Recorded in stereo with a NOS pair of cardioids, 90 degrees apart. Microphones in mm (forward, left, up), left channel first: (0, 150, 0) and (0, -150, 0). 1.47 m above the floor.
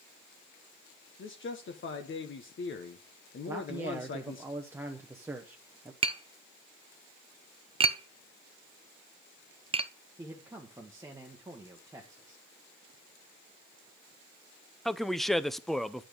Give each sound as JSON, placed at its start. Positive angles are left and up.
{"t": 1.2, "sound": "a man speaking", "azimuth_deg": 40, "distance_m": 1.1}
{"t": 3.5, "sound": "a man speaking", "azimuth_deg": -10, "distance_m": 1.0}
{"t": 6.0, "sound": "tapping", "azimuth_deg": -20, "distance_m": 0.6}
{"t": 10.2, "sound": "a man speaking", "azimuth_deg": -10, "distance_m": 1.3}
{"t": 14.8, "sound": "a man speaking", "azimuth_deg": 0, "distance_m": 0.6}